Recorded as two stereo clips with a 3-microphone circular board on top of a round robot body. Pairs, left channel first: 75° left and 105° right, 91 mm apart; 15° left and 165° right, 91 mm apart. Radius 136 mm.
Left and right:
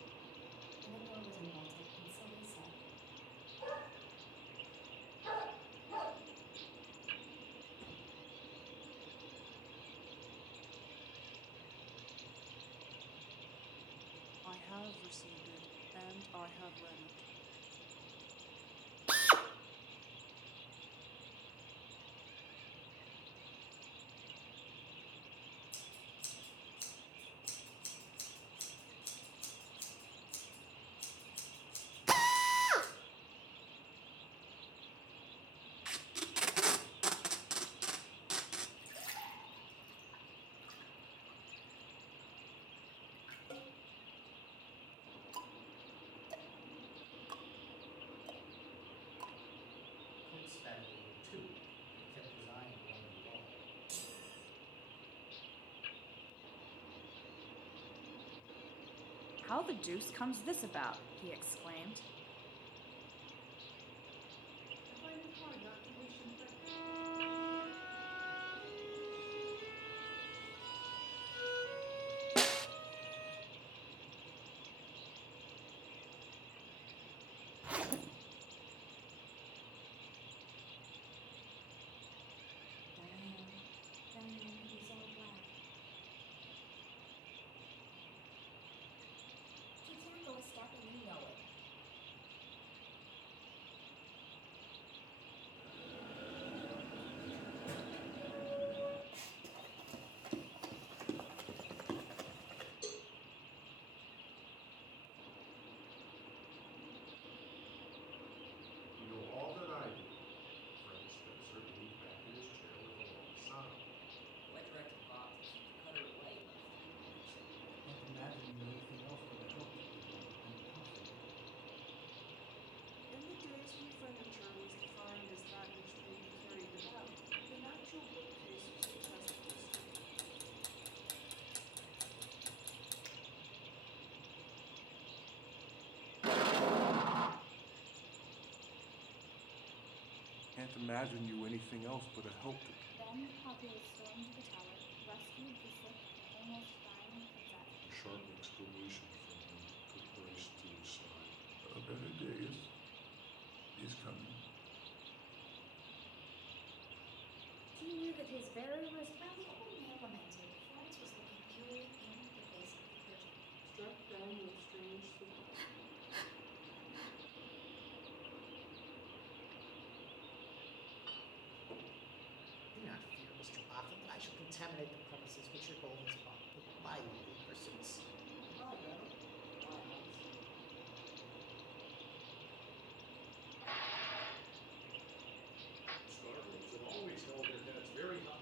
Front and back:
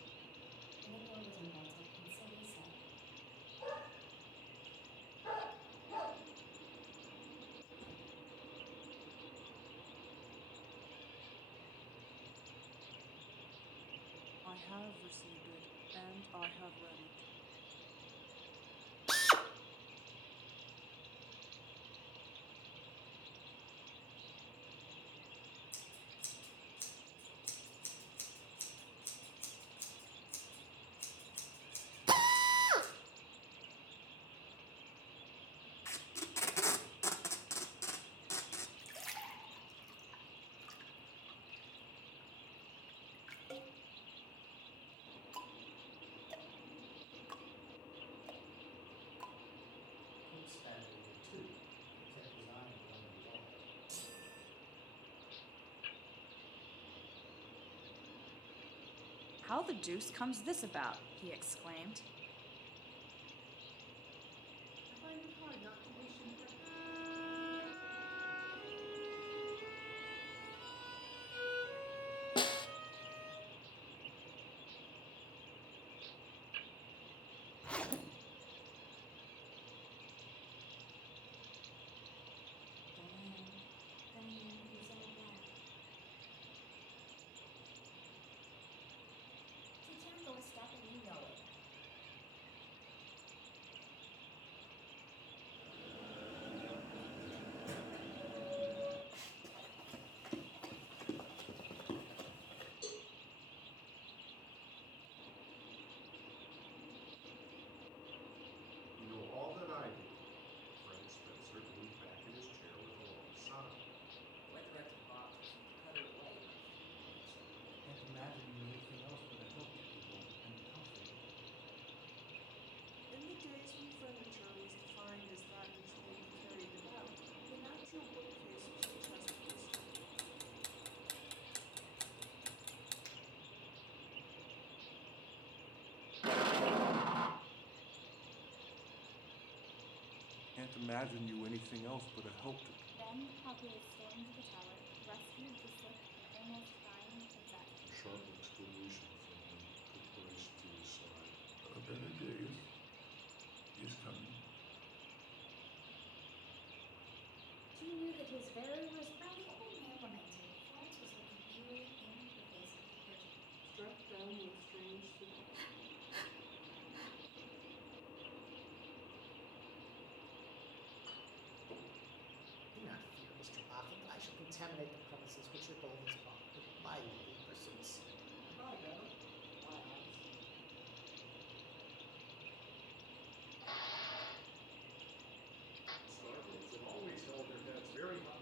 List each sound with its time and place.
0.8 s a woman speaking: 20° left, 3 m
3.6 s a dog barking: 65° left, 6 m
7.8 s a thud: 35° left, 4.5 m
14.4 s a woman speaking: 155° left, 0.8 m
19.1 s a drill: 65° right, 0.8 m
25.7 s scissors: 80° left, 2.5 m
32.1 s a drill: 165° left, 0.8 m
35.9 s tape being pulled: 25° right, 0.9 m
38.8 s a splash: 105° left, 1.5 m
45.3 s ticking: 90° right, 1.0 m
50.3 s a man speaking: 20° left, 4 m
53.9 s a chime: 110° right, 0.8 m
59.4 s a woman speaking: 125° left, 0.8 m
64.9 s a woman speaking: 145° left, 2.5 m
66.6 s a violin: 115° left, 4 m
72.4 s a snare drum: 10° right, 0.5 m
77.6 s a zipper: 45° right, 0.8 m
83.0 s a woman speaking: 35° left, 2 m
89.8 s a woman speaking: 70° left, 2.5 m
95.5 s a bell: 140° left, 6.5 m
99.1 s running footsteps: 110° right, 1.6 m; by 102.7 s 5° right, 1.9 m
102.8 s a cowbell: 40° left, 4.5 m
109.0 s a man speaking: 140° left, 5.5 m
114.5 s a man speaking: 65° left, 4 m
117.8 s a man speaking: 115° left, 2 m
123.1 s a woman speaking: 145° left, 1.9 m
128.8 s ticking: 95° left, 1.0 m
133.1 s a finger snap: 45° left, 2 m
136.2 s an explosion: 135° right, 1.5 m
140.6 s a man speaking: 35° left, 1.0 m
142.9 s a woman speaking: 75° left, 1.4 m
147.8 s a man speaking: 165° left, 1.8 m
151.6 s a man speaking: 45° right, 1.8 m
157.8 s a woman speaking: 15° left, 1.2 m
159.2 s a woman speaking: 125° left, 4 m
163.7 s a woman speaking: 130° left, 5 m
165.5 s breathing: 135° right, 0.8 m
171.1 s a clink: 30° left, 3 m
172.8 s a man speaking: 155° left, 1.9 m
178.5 s a man speaking: 115° left, 5.5 m
183.6 s dishes clattering: 20° left, 0.9 m
186.1 s a man speaking: 65° left, 6 m